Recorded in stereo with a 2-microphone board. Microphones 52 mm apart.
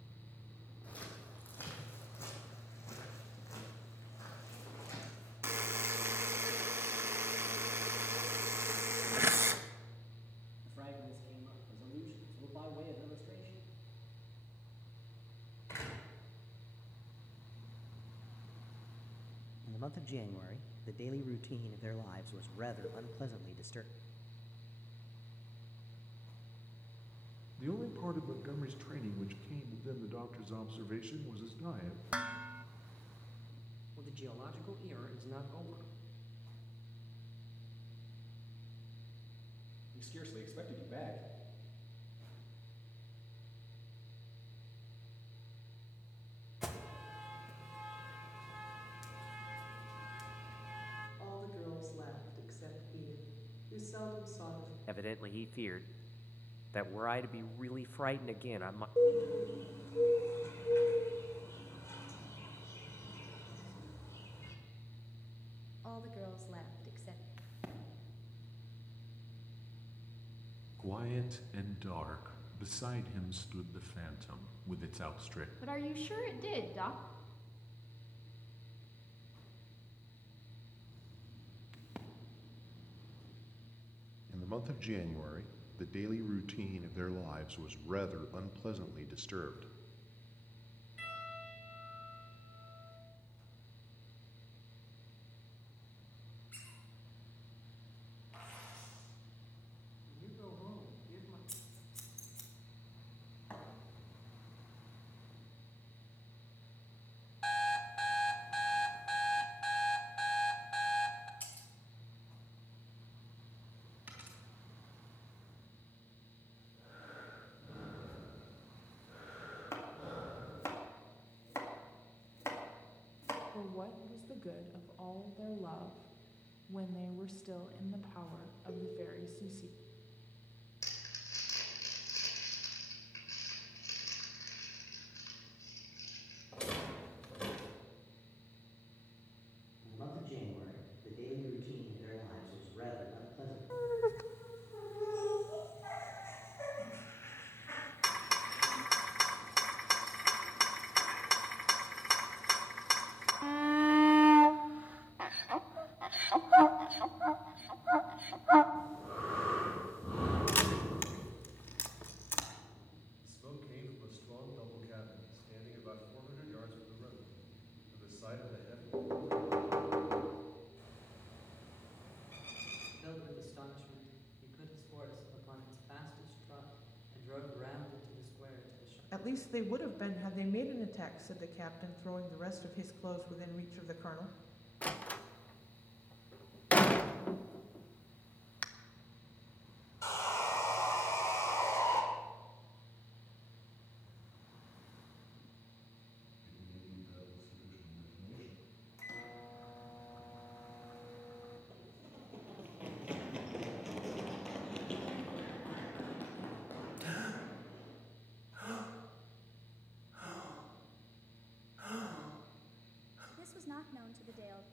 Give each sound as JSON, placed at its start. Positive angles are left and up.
{"t": 0.8, "sound": "footsteps", "side_deg": 25, "distance_m": 3.5}
{"t": 5.4, "sound": "a buzzer", "side_deg": -55, "distance_m": 0.8}
{"t": 10.7, "sound": "a man speaking", "side_deg": -40, "distance_m": 2.5}
{"t": 15.7, "sound": "a door slam", "side_deg": 65, "distance_m": 4.5}
{"t": 19.6, "sound": "a man speaking", "side_deg": 55, "distance_m": 0.5}
{"t": 22.8, "sound": "a cowbell", "side_deg": 30, "distance_m": 1.3}
{"t": 27.6, "sound": "a man speaking", "side_deg": -20, "distance_m": 1.4}
{"t": 32.1, "sound": "dishes clattering", "side_deg": -25, "distance_m": 0.6}
{"t": 34.0, "sound": "a man speaking", "side_deg": -25, "distance_m": 1.9}
{"t": 39.9, "sound": "a man speaking", "side_deg": 25, "distance_m": 2.5}
{"t": 46.6, "sound": "an alarm", "side_deg": -5, "distance_m": 2.0}
{"t": 51.2, "sound": "a woman speaking", "side_deg": 85, "distance_m": 3.5}
{"t": 54.9, "sound": "a man speaking", "side_deg": 40, "distance_m": 0.5}
{"t": 59.0, "sound": "a bird", "side_deg": 60, "distance_m": 1.8}
{"t": 65.8, "sound": "a woman speaking", "side_deg": 15, "distance_m": 1.5}
{"t": 67.4, "sound": "a crack", "side_deg": -25, "distance_m": 1.8}
{"t": 70.8, "sound": "a man speaking", "side_deg": -20, "distance_m": 0.9}
{"t": 75.6, "sound": "a woman speaking", "side_deg": 25, "distance_m": 1.3}
{"t": 81.7, "sound": "a crack", "side_deg": -15, "distance_m": 1.4}
{"t": 84.3, "sound": "a man speaking", "side_deg": -20, "distance_m": 0.8}
{"t": 91.0, "sound": "a piano", "side_deg": 0, "distance_m": 8.5}
{"t": 96.5, "sound": "a squeak", "side_deg": 35, "distance_m": 6.0}
{"t": 98.3, "sound": "a dropped coin", "side_deg": 15, "distance_m": 9.5}
{"t": 100.1, "sound": "a woman speaking", "side_deg": 50, "distance_m": 3.0}
{"t": 101.5, "sound": "scissors", "side_deg": 5, "distance_m": 3.5}
{"t": 103.5, "sound": "a thud", "side_deg": 25, "distance_m": 3.0}
{"t": 107.4, "sound": "an alarm clock", "side_deg": 5, "distance_m": 1.7}
{"t": 111.4, "sound": "breaking glass", "side_deg": 35, "distance_m": 2.5}
{"t": 114.1, "sound": "a dropped coin", "side_deg": -30, "distance_m": 3.5}
{"t": 116.6, "sound": "breathing", "side_deg": 10, "distance_m": 8.5}
{"t": 119.7, "sound": "chopping", "side_deg": 65, "distance_m": 2.0}
{"t": 123.5, "sound": "a woman speaking", "side_deg": 15, "distance_m": 1.6}
{"t": 128.7, "sound": "a ringtone", "side_deg": 25, "distance_m": 2.5}
{"t": 130.8, "sound": "crumpling", "side_deg": 80, "distance_m": 3.5}
{"t": 136.5, "sound": "a rattle", "side_deg": 15, "distance_m": 3.0}
{"t": 139.8, "sound": "a man speaking", "side_deg": 45, "distance_m": 3.5}
{"t": 143.7, "sound": "laughter", "side_deg": 55, "distance_m": 0.5}
{"t": 148.0, "sound": "a rattle", "side_deg": 0, "distance_m": 1.1}
{"t": 153.4, "sound": "a shout", "side_deg": -30, "distance_m": 0.6}
{"t": 158.8, "sound": "breathing", "side_deg": 20, "distance_m": 7.5}
{"t": 160.5, "sound": "a camera shutter", "side_deg": 45, "distance_m": 1.0}
{"t": 163.2, "sound": "a man speaking", "side_deg": -20, "distance_m": 4.5}
{"t": 168.9, "sound": "knocking", "side_deg": -70, "distance_m": 1.2}
{"t": 170.8, "sound": "a bird", "side_deg": 45, "distance_m": 3.5}
{"t": 173.0, "sound": "a man speaking", "side_deg": -10, "distance_m": 4.5}
{"t": 179.1, "sound": "a woman speaking", "side_deg": 75, "distance_m": 1.4}
{"t": 184.8, "sound": "a door slam", "side_deg": 30, "distance_m": 0.8}
{"t": 190.0, "sound": "sawing", "side_deg": 70, "distance_m": 2.5}
{"t": 196.4, "sound": "a man speaking", "side_deg": 55, "distance_m": 8.0}
{"t": 199.0, "sound": "a microwave", "side_deg": 75, "distance_m": 2.0}
{"t": 201.7, "sound": "running footsteps", "side_deg": -55, "distance_m": 3.0}
{"t": 207.0, "sound": "a gasp", "side_deg": -30, "distance_m": 4.0}
{"t": 213.4, "sound": "a woman speaking", "side_deg": -60, "distance_m": 0.8}